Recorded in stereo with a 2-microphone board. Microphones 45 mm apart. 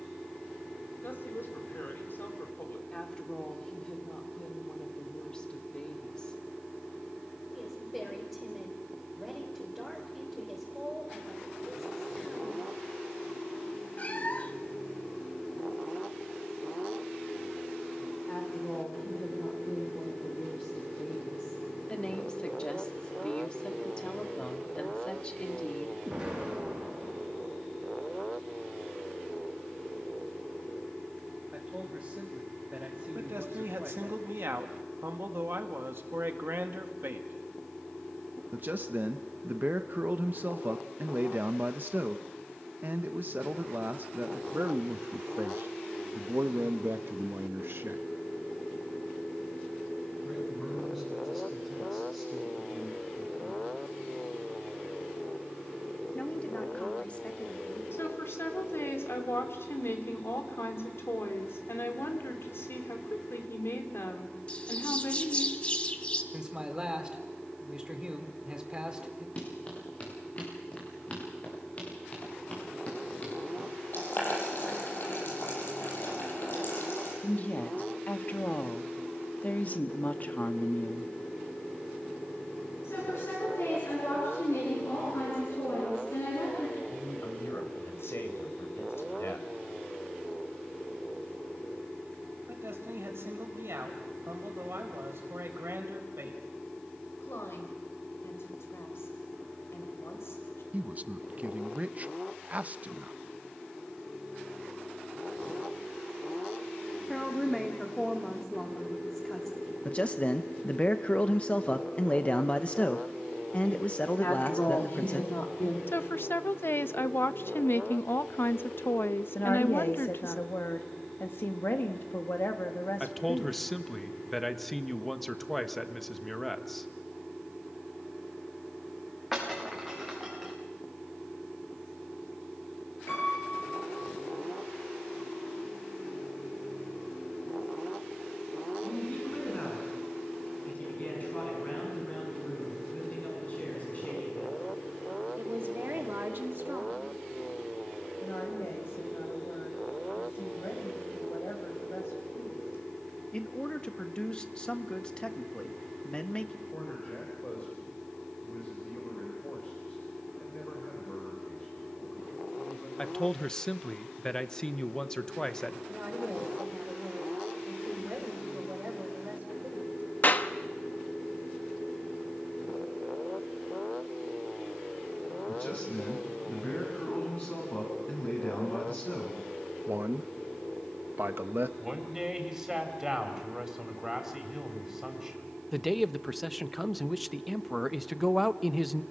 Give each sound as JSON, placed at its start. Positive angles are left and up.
{"t": 1.0, "sound": "a woman speaking", "side_deg": 55, "distance_m": 3.0}
{"t": 2.9, "sound": "a woman speaking", "side_deg": 20, "distance_m": 2.5}
{"t": 7.5, "sound": "a woman speaking", "side_deg": 10, "distance_m": 4.0}
{"t": 14.0, "sound": "a cat meowing", "side_deg": 35, "distance_m": 1.2}
{"t": 18.3, "sound": "a woman speaking", "side_deg": 30, "distance_m": 4.0}
{"t": 21.9, "sound": "a woman speaking", "side_deg": 25, "distance_m": 2.0}
{"t": 26.1, "sound": "an explosion", "side_deg": -20, "distance_m": 7.0}
{"t": 31.5, "sound": "a man speaking", "side_deg": -30, "distance_m": 1.8}
{"t": 33.1, "sound": "a man speaking", "side_deg": -65, "distance_m": 1.8}
{"t": 38.5, "sound": "a man speaking", "side_deg": -45, "distance_m": 0.8}
{"t": 44.5, "sound": "a man speaking", "side_deg": -60, "distance_m": 1.0}
{"t": 50.2, "sound": "a man speaking", "side_deg": 10, "distance_m": 8.5}
{"t": 56.1, "sound": "a woman speaking", "side_deg": 30, "distance_m": 1.9}
{"t": 57.9, "sound": "a woman speaking", "side_deg": 75, "distance_m": 3.0}
{"t": 64.5, "sound": "a bird", "side_deg": 25, "distance_m": 1.3}
{"t": 66.3, "sound": "a man speaking", "side_deg": -20, "distance_m": 3.0}
{"t": 69.4, "sound": "running footsteps", "side_deg": 30, "distance_m": 7.5}
{"t": 73.9, "sound": "boiling", "side_deg": 55, "distance_m": 7.5}
{"t": 77.2, "sound": "a woman speaking", "side_deg": 40, "distance_m": 1.1}
{"t": 82.8, "sound": "a woman speaking", "side_deg": 85, "distance_m": 8.5}
{"t": 86.9, "sound": "a man speaking", "side_deg": 75, "distance_m": 3.5}
{"t": 92.5, "sound": "a man speaking", "side_deg": -75, "distance_m": 4.0}
{"t": 97.2, "sound": "a woman speaking", "side_deg": 75, "distance_m": 4.0}
{"t": 100.7, "sound": "a woman speaking", "side_deg": -35, "distance_m": 0.7}
{"t": 107.1, "sound": "a woman speaking", "side_deg": 10, "distance_m": 1.7}
{"t": 109.8, "sound": "a man speaking", "side_deg": 35, "distance_m": 0.7}
{"t": 114.2, "sound": "a woman speaking", "side_deg": 65, "distance_m": 2.5}
{"t": 115.9, "sound": "a woman speaking", "side_deg": 65, "distance_m": 0.6}
{"t": 119.3, "sound": "a woman speaking", "side_deg": 60, "distance_m": 1.8}
{"t": 123.0, "sound": "a man speaking", "side_deg": 5, "distance_m": 1.2}
{"t": 129.3, "sound": "breaking glass", "side_deg": 0, "distance_m": 6.5}
{"t": 133.1, "sound": "a piano", "side_deg": 85, "distance_m": 9.5}
{"t": 138.8, "sound": "a man speaking", "side_deg": 35, "distance_m": 8.0}
{"t": 145.4, "sound": "a woman speaking", "side_deg": -55, "distance_m": 2.5}
{"t": 148.2, "sound": "a woman speaking", "side_deg": 65, "distance_m": 6.5}
{"t": 153.3, "sound": "a man speaking", "side_deg": 25, "distance_m": 1.2}
{"t": 156.7, "sound": "a man speaking", "side_deg": 30, "distance_m": 4.5}
{"t": 163.0, "sound": "a man speaking", "side_deg": 20, "distance_m": 0.7}
{"t": 165.9, "sound": "a woman speaking", "side_deg": -50, "distance_m": 3.5}
{"t": 170.2, "sound": "a clap", "side_deg": 45, "distance_m": 1.0}
{"t": 175.5, "sound": "a man speaking", "side_deg": 45, "distance_m": 6.5}
{"t": 179.9, "sound": "a man speaking", "side_deg": -55, "distance_m": 1.1}
{"t": 181.8, "sound": "a man speaking", "side_deg": -15, "distance_m": 4.0}
{"t": 185.7, "sound": "a man speaking", "side_deg": 0, "distance_m": 0.6}